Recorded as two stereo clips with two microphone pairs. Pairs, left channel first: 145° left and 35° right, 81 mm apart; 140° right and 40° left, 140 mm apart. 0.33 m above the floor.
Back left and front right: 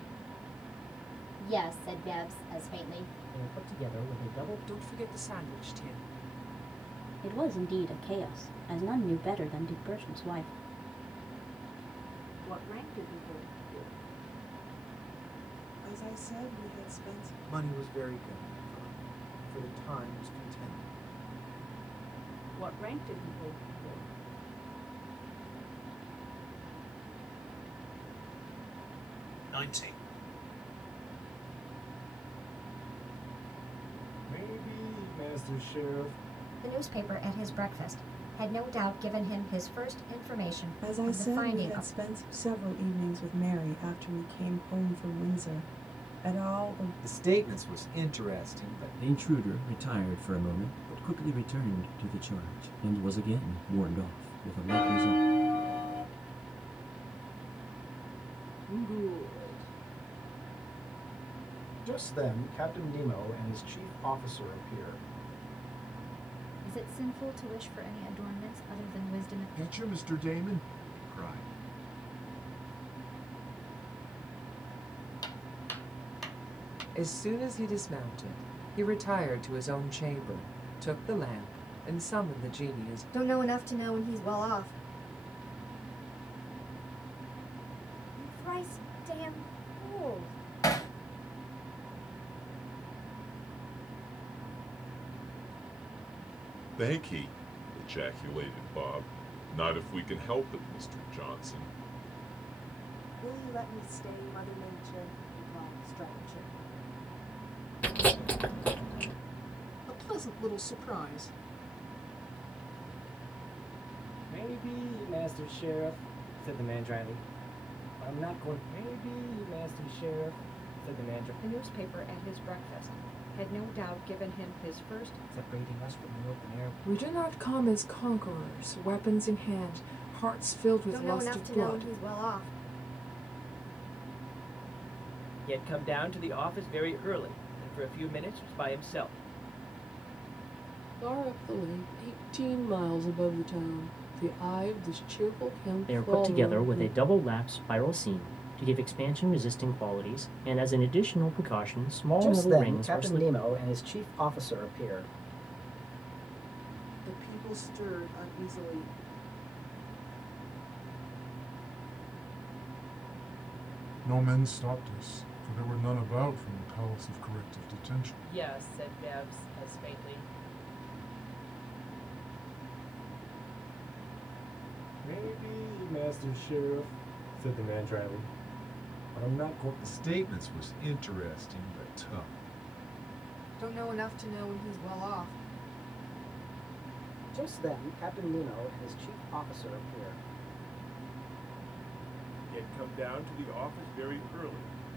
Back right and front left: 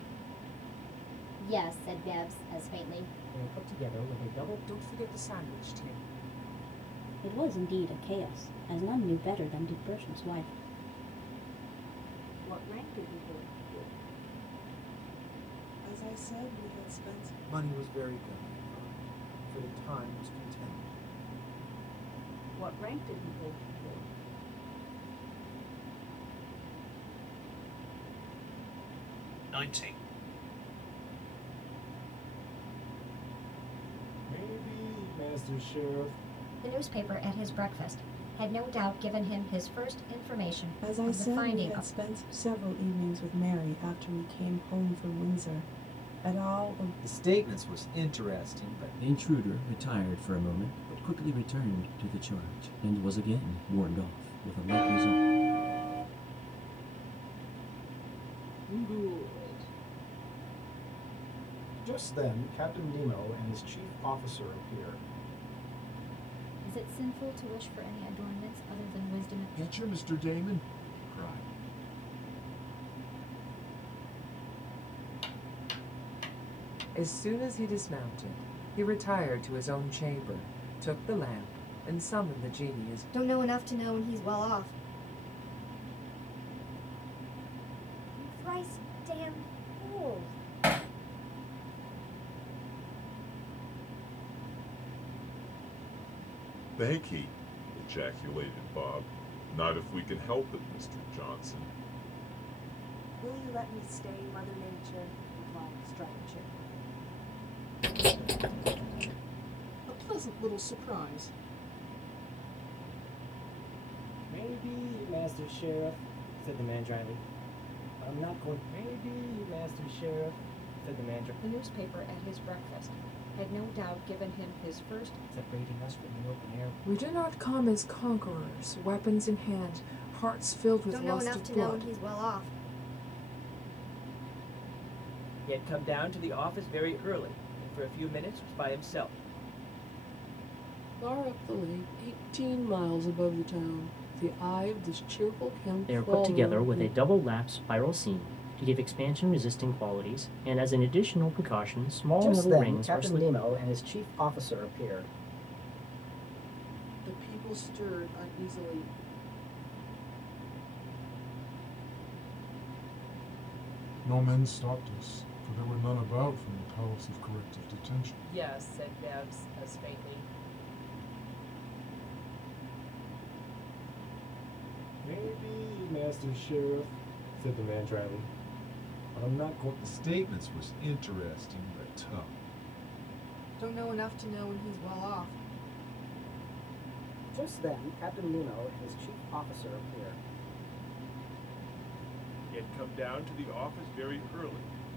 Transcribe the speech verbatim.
Yes, said Babs, as faintly. They were put together with a double... Don't forget the sandwich, Tim. It was indeed a chaos, as none knew better than did Bertram's wife. What rank did we hold? As I said, we had spent... Money was very good. For the time, was content. What rank did he hold before? Ninety. Maybe, Master Sheriff. The newspaper at his breakfast had no doubt given him his first information As I of the said, finding we had of spent several evenings with Mary after we came home from Windsor. At all of the statements was interesting, but the intruder retired for a moment, but quickly returned to the charge, and was again warned off with a like result. Good. Just then, Captain Nemo and his chief officer appeared. Is it sinful to wish for any adornments other than wisdom? Get you, Mister Damon? He cried. As soon as he dismounted, he retired to his own chamber, took the lamp, and summoned the genies. Don't know enough to know when he's well off. Thrice damn fools. Thank ye, ejaculated Bob. Not if we can help it, Mister Johnson. Will you let me stay, Mother Nature? replied Striped Chipmunk. A pleasant little surprise. Maybe, Master Sheriff, said the man dryly. But I'm not going. Maybe, Master Sheriff, said the man dryly. The newspaper at his breakfast had no doubt given him his first, separating us from the open air. We do not come as conquerors, weapons in hand, hearts filled with lust of blood. Don't know enough to know he's well off. He had come down to the office very early, and for a few minutes was by himself. Far up the lake, eighteen miles above the town, the eye of this cheerful camp. They are put together with a double-lap spiral seam to give expansion-resisting qualities, and as an additional precaution, small Just metal then, rings Captain Nemo and his chief officer appeared. The people stirred uneasily. No men stopped us, for there were none about from the Palace of Corrective Detention. Yes, said Babs, as faintly. Maybe, Master Sheriff, said the man dryly. But I'm not going. The statements was interesting, but tough. Don't know enough to know when he's well off. Just then, Captain Nemo and his chief officer appeared. He had come down to the office very early,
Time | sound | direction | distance
1.4 | a woman speaking | 135° right | 2.5 m
3.3 | a man speaking | 155° right | 2 m
4.7 | a woman speaking | 120° right | 1.0 m
7.2 | a woman speaking | 135° right | 2.5 m
12.4 | a woman speaking | 155° right | 2.5 m
15.8 | a woman speaking | 175° right | 1.8 m
17.5 | a man speaking | 70° left | 1.1 m
22.6 | a woman speaking | 115° right | 1.1 m
29.5 | a man speaking | 120° left | 1.4 m
34.3 | a man speaking | 165° right | 2 m
36.6 | a woman speaking | 10° right | 1.7 m
40.8 | a woman speaking | 5° left | 1.0 m
47.0 | a man speaking | 10° right | 1.8 m
49.0 | a man speaking | 105° right | 1.7 m
54.7 | a bell | 140° right | 2 m
58.7 | a woman speaking | 170° right | 1.4 m
61.9 | a man speaking | 145° right | 2.5 m
66.6 | a woman speaking | 45° left | 1.2 m
69.6 | a man speaking | 110° right | 1.7 m
75.2 | footsteps | 175° left | 0.8 m
77.0 | a woman speaking | 135° right | 0.9 m
83.1 | a woman speaking | 165° right | 1.9 m
88.2 | a woman speaking | 100° left | 1.6 m
90.6 | hammering | 110° left | 1.3 m
96.8 | a man speaking | 130° right | 0.9 m
103.2 | a woman speaking | 140° left | 1.5 m
107.8 | chewing | 145° right | 1.8 m
109.9 | a woman speaking | 65° left | 1.9 m
114.3 | a man speaking | 140° right | 2.5 m
118.7 | a man speaking | 110° left | 1.1 m
121.4 | a woman speaking | 160° right | 1.0 m
125.3 | a man speaking | 150° right | 1.9 m
126.8 | a woman speaking | 175° left | 1.3 m
130.9 | a woman speaking | 125° left | 0.9 m
135.5 | a man speaking | 170° right | 0.9 m
141.0 | a woman speaking | 105° right | 1.4 m
145.9 | a man speaking | 110° left | 1.1 m
152.2 | a man speaking | 55° left | 1.3 m
157.1 | a woman speaking | 5° left | 1.2 m
164.1 | a man speaking | 115° right | 1.6 m
168.2 | a woman speaking | 90° left | 1.1 m
175.0 | a man speaking | 170° right | 2.5 m
179.8 | a man speaking | 80° left | 2 m
183.6 | a woman speaking | 115° right | 1.9 m
187.3 | a man speaking | 95° right | 1.4 m
192.5 | a man speaking | 60° right | 0.9 m